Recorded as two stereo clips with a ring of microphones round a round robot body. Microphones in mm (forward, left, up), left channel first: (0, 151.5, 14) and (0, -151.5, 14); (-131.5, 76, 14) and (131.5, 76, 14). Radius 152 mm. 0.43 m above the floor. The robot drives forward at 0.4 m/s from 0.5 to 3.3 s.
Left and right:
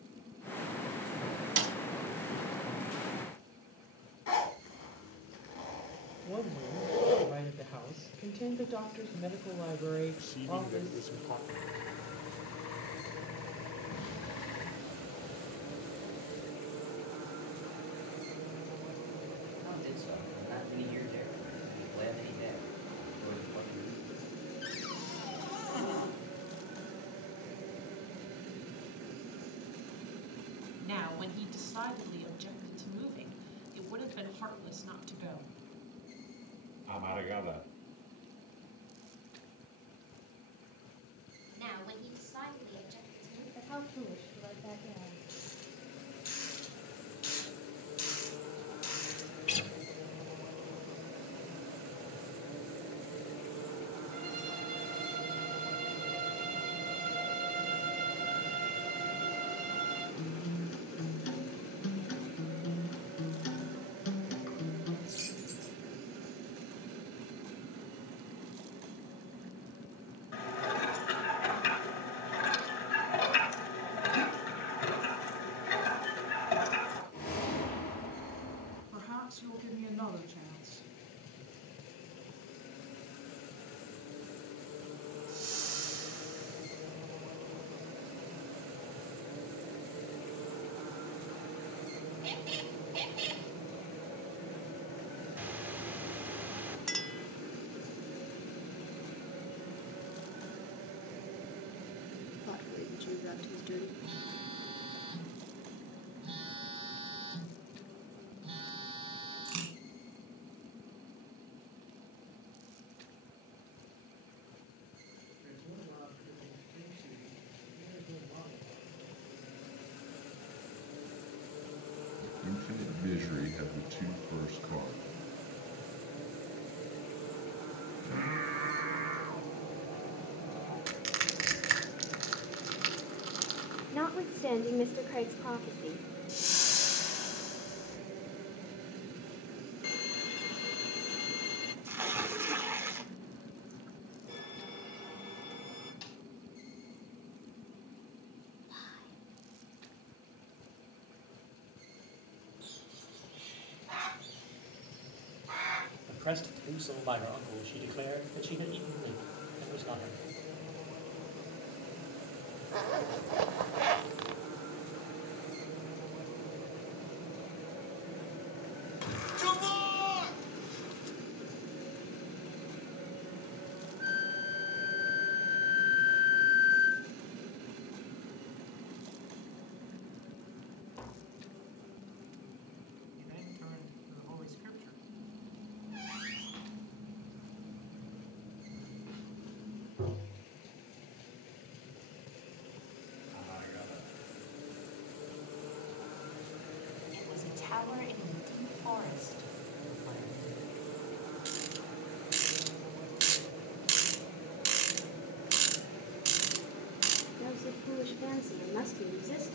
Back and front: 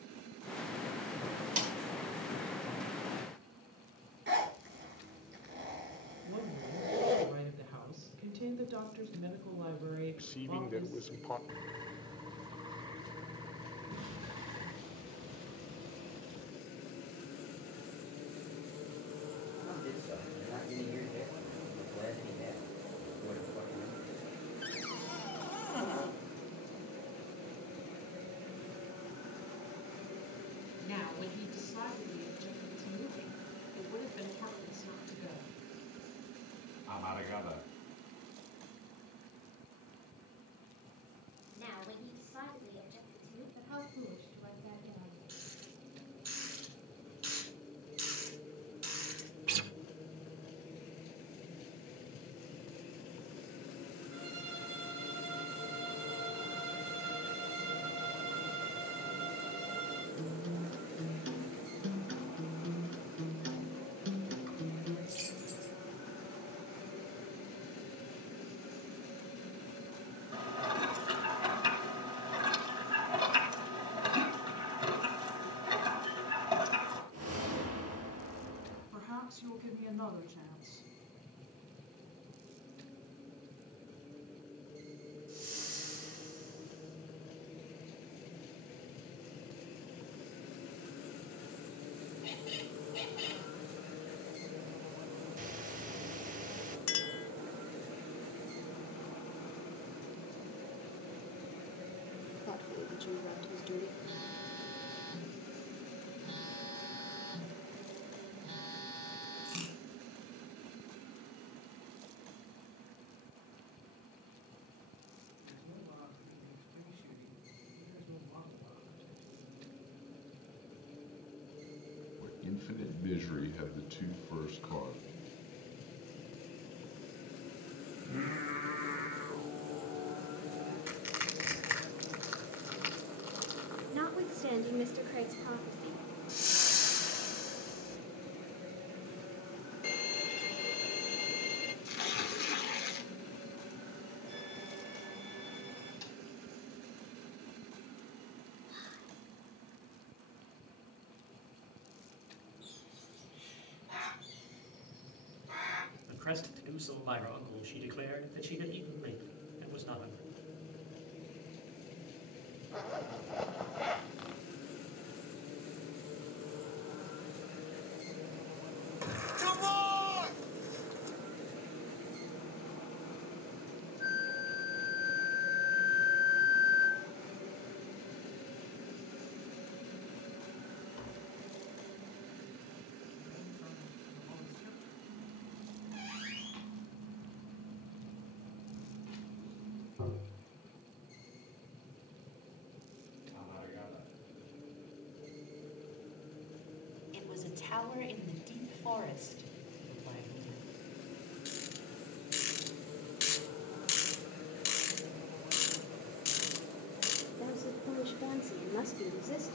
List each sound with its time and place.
1.6 s a snare drum: 55° right, 1.9 m
4.3 s a zipper: 45° left, 3.5 m
6.2 s a woman speaking: straight ahead, 1.6 m
10.2 s a man speaking: 95° left, 1.0 m
11.5 s a bird: 75° left, 1.3 m
13.9 s an explosion: 45° left, 6 m
19.6 s a man speaking: 85° right, 7 m
24.6 s a cupboard door: 95° left, 4.5 m
30.8 s a woman speaking: 110° right, 4 m
36.9 s a man speaking: 25° right, 3 m
41.5 s a woman speaking: 85° right, 7.5 m
43.5 s a woman speaking: 5° left, 2 m
45.3 s a rattle: 25° left, 7 m
49.5 s a guitar: 20° left, 0.8 m
54.1 s a violin: 25° right, 4.5 m
60.2 s a guitar: 40° left, 3 m
65.1 s keys jangling: 10° right, 9 m
70.3 s dishes clattering: 75° left, 5 m
77.1 s a whoosh: 30° left, 6 m
78.9 s a woman speaking: 40° right, 3.5 m
85.3 s a whoosh: 60° right, 2.5 m
92.2 s a squeak: 120° right, 1.3 m
95.4 s breathing: 10° right, 0.9 m
96.9 s a clink: straight behind, 0.7 m
102.5 s a woman speaking: 120° left, 1.5 m
104.0 s a phone buzzing: 20° right, 4 m
109.5 s a crack: 55° right, 4.5 m
115.4 s a man speaking: 30° right, 6 m
122.2 s a man speaking: 145° right, 2.5 m
128.0 s singing: 70° right, 7.5 m
130.9 s crushing: 80° right, 1.8 m
133.9 s a woman speaking: 5° left, 1.1 m
136.3 s a whoosh: 125° left, 2 m
139.8 s a violin: 125° left, 0.5 m
141.8 s tearing paper: 165° right, 1.0 m
144.3 s a violin: 5° right, 8.5 m
146.0 s a snare drum: 105° left, 3.5 m
148.7 s whispering: 50° left, 3.5 m
152.6 s a bird: 70° right, 8 m
156.1 s a man speaking: 20° right, 2.5 m
162.7 s a zipper: 90° right, 0.8 m
169.0 s a shout: 80° left, 2 m
174.0 s a flute: 120° right, 1.9 m
181.0 s tapping: 170° left, 1.9 m
183.2 s a man speaking: 85° right, 4.5 m
185.0 s a squeak: 10° right, 7 m
190.0 s tapping: 35° right, 5 m
193.3 s a man speaking: 70° right, 5.5 m
197.1 s a man speaking: 120° left, 4 m
201.4 s a rattle: 125° right, 1.3 m
207.3 s a woman speaking: 125° left, 1.6 m